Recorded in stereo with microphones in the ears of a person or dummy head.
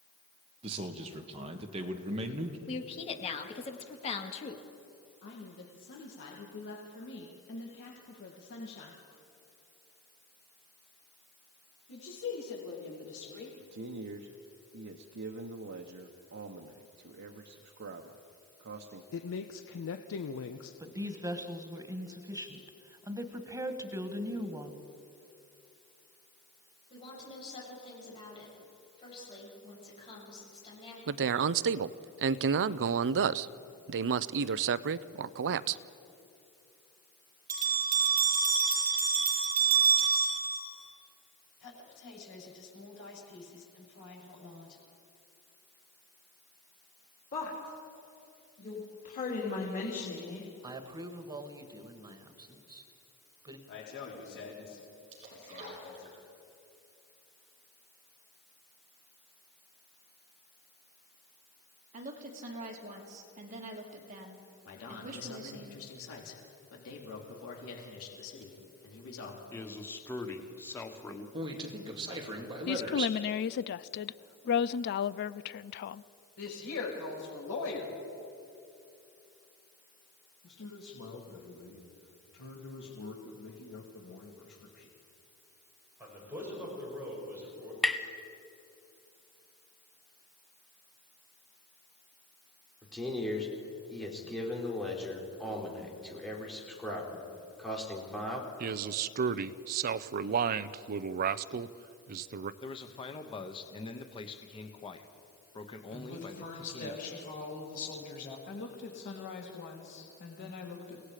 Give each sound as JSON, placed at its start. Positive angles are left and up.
{"t": 0.6, "sound": "a man speaking", "side_deg": -35, "distance_m": 1.7}
{"t": 2.7, "sound": "a woman speaking", "side_deg": 25, "distance_m": 1.9}
{"t": 5.2, "sound": "a woman speaking", "side_deg": 55, "distance_m": 2.0}
{"t": 11.9, "sound": "a woman speaking", "side_deg": 85, "distance_m": 6.0}
{"t": 13.6, "sound": "a man speaking", "side_deg": -65, "distance_m": 1.0}
{"t": 19.1, "sound": "a man speaking", "side_deg": 65, "distance_m": 0.9}
{"t": 20.8, "sound": "a woman speaking", "side_deg": -20, "distance_m": 1.5}
{"t": 26.9, "sound": "a woman speaking", "side_deg": 25, "distance_m": 9.0}
{"t": 31.1, "sound": "a man speaking", "side_deg": -70, "distance_m": 0.6}
{"t": 37.5, "sound": "a bell", "side_deg": -60, "distance_m": 9.0}
{"t": 41.6, "sound": "a woman speaking", "side_deg": 85, "distance_m": 9.5}
{"t": 47.3, "sound": "a woman speaking", "side_deg": 35, "distance_m": 3.0}
{"t": 50.6, "sound": "a man speaking", "side_deg": -25, "distance_m": 1.4}
{"t": 53.7, "sound": "a man speaking", "side_deg": 65, "distance_m": 4.0}
{"t": 55.1, "sound": "a splash", "side_deg": -45, "distance_m": 8.0}
{"t": 61.9, "sound": "a woman speaking", "side_deg": -45, "distance_m": 3.0}
{"t": 64.7, "sound": "a man speaking", "side_deg": 70, "distance_m": 3.0}
{"t": 69.5, "sound": "a man speaking", "side_deg": 15, "distance_m": 1.5}
{"t": 71.3, "sound": "a man speaking", "side_deg": -30, "distance_m": 3.0}
{"t": 72.7, "sound": "a woman speaking", "side_deg": 50, "distance_m": 0.5}
{"t": 76.4, "sound": "a woman speaking", "side_deg": 75, "distance_m": 6.0}
{"t": 80.4, "sound": "a man speaking", "side_deg": 65, "distance_m": 2.5}
{"t": 86.0, "sound": "a man speaking", "side_deg": -15, "distance_m": 7.0}
{"t": 87.8, "sound": "tapping", "side_deg": -5, "distance_m": 0.9}
{"t": 92.8, "sound": "a man speaking", "side_deg": 0, "distance_m": 4.0}
{"t": 98.6, "sound": "a man speaking", "side_deg": -55, "distance_m": 0.6}
{"t": 102.6, "sound": "a man speaking", "side_deg": 25, "distance_m": 1.1}
{"t": 105.9, "sound": "a woman speaking", "side_deg": 40, "distance_m": 6.5}
{"t": 108.5, "sound": "a woman speaking", "side_deg": 55, "distance_m": 2.5}